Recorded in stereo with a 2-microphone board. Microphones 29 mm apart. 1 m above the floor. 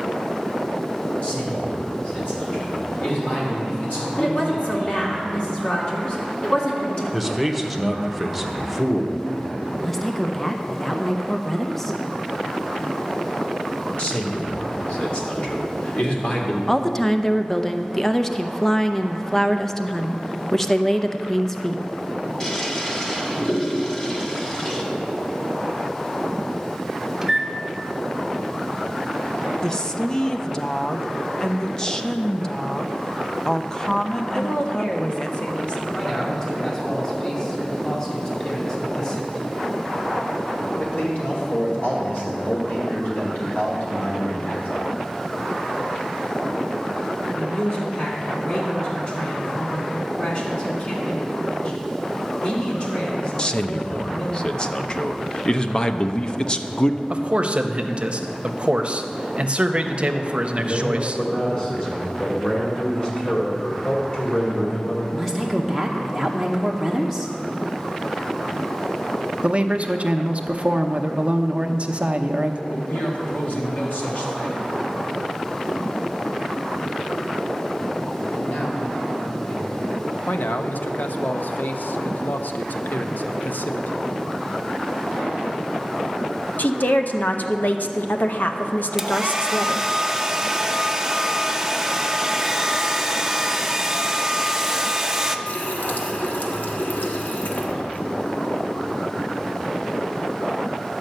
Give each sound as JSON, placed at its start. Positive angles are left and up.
{"t": 1.2, "sound": "a man speaking", "side_deg": 50, "distance_m": 3.5}
{"t": 4.2, "sound": "a woman speaking", "side_deg": 40, "distance_m": 2.5}
{"t": 7.1, "sound": "a man speaking", "side_deg": 0, "distance_m": 1.1}
{"t": 9.8, "sound": "a woman speaking", "side_deg": 5, "distance_m": 0.6}
{"t": 14.0, "sound": "a man speaking", "side_deg": 50, "distance_m": 2.0}
{"t": 16.7, "sound": "a woman speaking", "side_deg": 10, "distance_m": 0.6}
{"t": 22.4, "sound": "a toilet flushing", "side_deg": 25, "distance_m": 1.8}
{"t": 27.2, "sound": "a microwave", "side_deg": -5, "distance_m": 1.2}
{"t": 29.6, "sound": "a woman speaking", "side_deg": 20, "distance_m": 0.6}
{"t": 34.4, "sound": "a woman speaking", "side_deg": 40, "distance_m": 1.4}
{"t": 35.9, "sound": "a man speaking", "side_deg": 25, "distance_m": 2.5}
{"t": 40.6, "sound": "a man speaking", "side_deg": 75, "distance_m": 3.5}
{"t": 47.4, "sound": "a man speaking", "side_deg": 55, "distance_m": 2.5}
{"t": 53.4, "sound": "a man speaking", "side_deg": 30, "distance_m": 0.6}
{"t": 57.1, "sound": "a man speaking", "side_deg": -40, "distance_m": 0.8}
{"t": 60.5, "sound": "a man speaking", "side_deg": 35, "distance_m": 3.0}
{"t": 65.1, "sound": "a woman speaking", "side_deg": 5, "distance_m": 0.8}
{"t": 69.4, "sound": "a man speaking", "side_deg": -45, "distance_m": 0.7}
{"t": 72.7, "sound": "a man speaking", "side_deg": 70, "distance_m": 1.8}
{"t": 78.3, "sound": "a man speaking", "side_deg": 75, "distance_m": 2.5}
{"t": 80.3, "sound": "a man speaking", "side_deg": 75, "distance_m": 0.7}
{"t": 86.6, "sound": "a woman speaking", "side_deg": 70, "distance_m": 0.8}
{"t": 89.0, "sound": "a hair dryer", "side_deg": -15, "distance_m": 0.6}
{"t": 95.5, "sound": "a running tap", "side_deg": 85, "distance_m": 1.2}